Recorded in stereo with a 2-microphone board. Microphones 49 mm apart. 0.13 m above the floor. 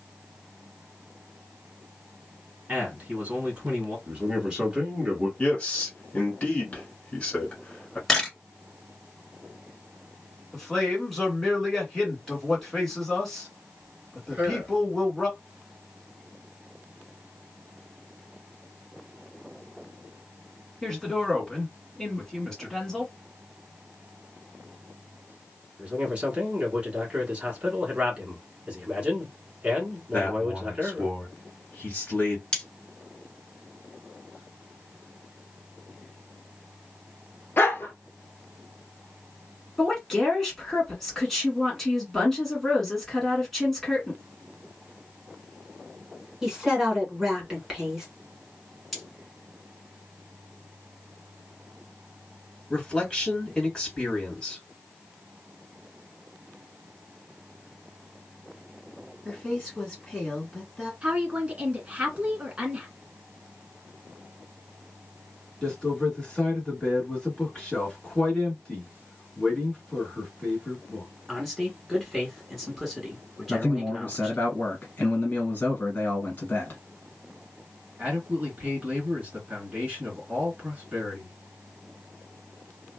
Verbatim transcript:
And he was only twenty-one. He was looking for something? What? Yes, indeed, he said. The flames are merely a hint of what faces us, but the people will run. Here's the door open. In with you, Mister Denzel. He was looking for something of which a doctor at this hospital had robbed him, as he imagined, and that one which doctor swore he slayed. For what garish purpose could she want to use bunches of roses cut out of Chin's curtain? He set out at rapid pace. Reflection in experience. Her face was pale, but that... How are you going to end it, happily or unhappily? Just over the side of the bed was a bookshelf, quite empty, waiting for her favorite book. Honesty, good faith, and simplicity were generally Nothing more was said about work, and when the meal was over, they all went to bed. Adequately paid labor is the foundation of all prosperity.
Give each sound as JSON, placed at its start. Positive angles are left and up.
{"t": 2.7, "sound": "a man speaking", "side_deg": -35, "distance_m": 1.7}
{"t": 4.1, "sound": "a man speaking", "side_deg": -10, "distance_m": 1.2}
{"t": 5.4, "sound": "a man speaking", "side_deg": 30, "distance_m": 1.4}
{"t": 8.1, "sound": "a camera shutter", "side_deg": 5, "distance_m": 1.6}
{"t": 10.5, "sound": "a man speaking", "side_deg": 5, "distance_m": 1.6}
{"t": 14.3, "sound": "a man speaking", "side_deg": -20, "distance_m": 1.7}
{"t": 20.8, "sound": "a woman speaking", "side_deg": 10, "distance_m": 1.6}
{"t": 25.8, "sound": "a man speaking", "side_deg": -25, "distance_m": 1.2}
{"t": 30.1, "sound": "a man speaking", "side_deg": 30, "distance_m": 1.9}
{"t": 32.5, "sound": "cutlery clinking", "side_deg": 15, "distance_m": 0.8}
{"t": 37.6, "sound": "a dog barking", "side_deg": 45, "distance_m": 0.9}
{"t": 39.8, "sound": "a woman speaking", "side_deg": 5, "distance_m": 1.5}
{"t": 46.4, "sound": "a woman speaking", "side_deg": -10, "distance_m": 1.6}
{"t": 48.9, "sound": "cutlery clinking", "side_deg": 0, "distance_m": 0.9}
{"t": 52.7, "sound": "a man speaking", "side_deg": 15, "distance_m": 1.9}
{"t": 59.2, "sound": "a woman speaking", "side_deg": 15, "distance_m": 1.5}
{"t": 61.0, "sound": "a woman speaking", "side_deg": -20, "distance_m": 1.8}
{"t": 65.6, "sound": "a man speaking", "side_deg": 20, "distance_m": 1.7}
{"t": 71.3, "sound": "a man speaking", "side_deg": 5, "distance_m": 1.1}
{"t": 73.5, "sound": "a man speaking", "side_deg": 40, "distance_m": 1.8}
{"t": 78.0, "sound": "a man speaking", "side_deg": -30, "distance_m": 2.0}